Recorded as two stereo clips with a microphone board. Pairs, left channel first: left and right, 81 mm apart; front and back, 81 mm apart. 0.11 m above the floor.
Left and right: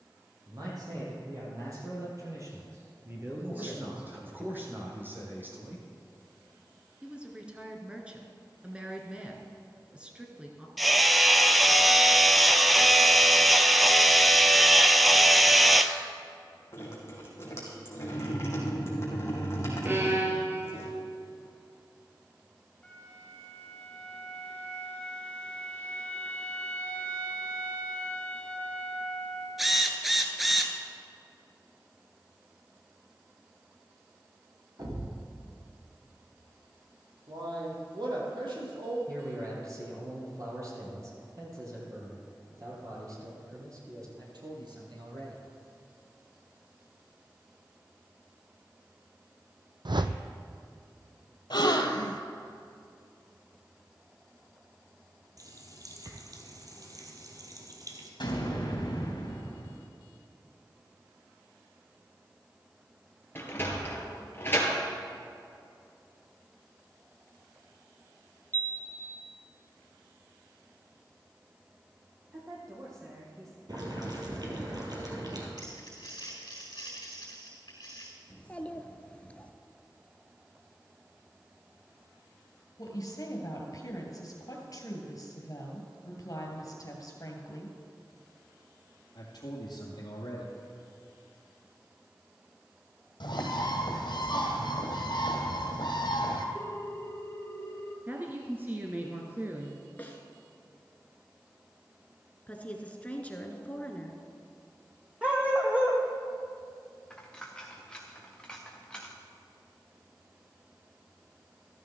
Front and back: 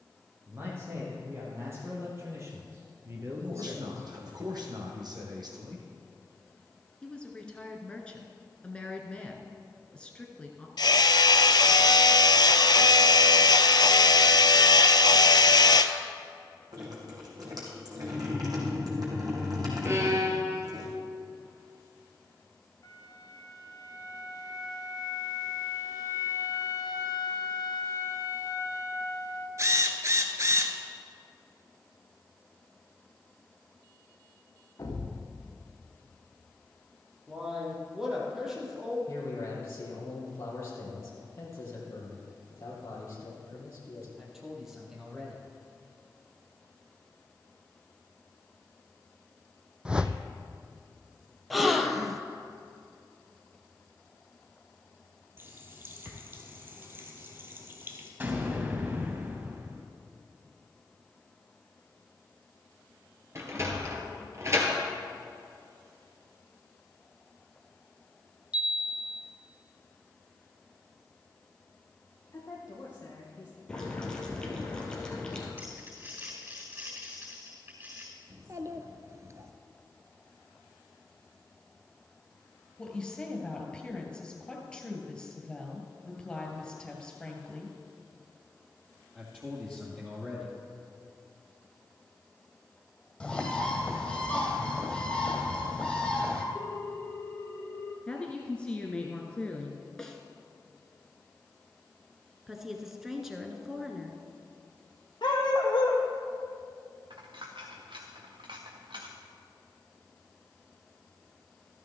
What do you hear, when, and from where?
0.5 s a man speaking: 125° right, 4 m; by 4.4 s 175° right, 1.5 m
3.4 s a man speaking: 155° right, 3.5 m
7.0 s a woman speaking: 45° right, 1.5 m
10.8 s hammering: straight ahead, 0.6 m
16.7 s dripping: 145° left, 3.5 m
19.9 s a violin: 140° right, 1.9 m
22.8 s a flute: 20° left, 1.9 m
29.6 s a drill: 175° right, 1.1 m
34.8 s a thud: 50° right, 3.5 m
37.3 s a man speaking: 100° right, 4 m
39.1 s a man speaking: 50° right, 4 m
44.2 s a man speaking: 95° right, 3 m
49.9 s a whoosh: 105° right, 0.7 m
51.5 s a gasp: 90° left, 1.0 m
55.4 s a running tap: 120° right, 1.7 m
58.2 s an explosion: 115° left, 4 m
63.4 s a sliding door: 140° left, 2.5 m
68.5 s a chime: 120° left, 1.3 m
72.3 s a woman speaking: 50° right, 4 m
73.7 s boiling: 80° right, 2.5 m
75.6 s crumpling: 120° left, 5 m
78.3 s a child speaking: 155° left, 0.9 m
82.8 s a woman speaking: 75° left, 2.5 m
89.2 s a man speaking: 110° left, 2.5 m
93.2 s a bird: 80° left, 2.0 m
96.5 s a ringtone: 45° left, 1.3 m
98.1 s a woman speaking: 60° right, 1.2 m
100.0 s a snare drum: 70° left, 1.4 m
102.5 s a woman speaking: 105° left, 1.3 m
105.2 s a dog barking: 15° right, 2.0 m
107.1 s a dropped coin: 170° left, 2.0 m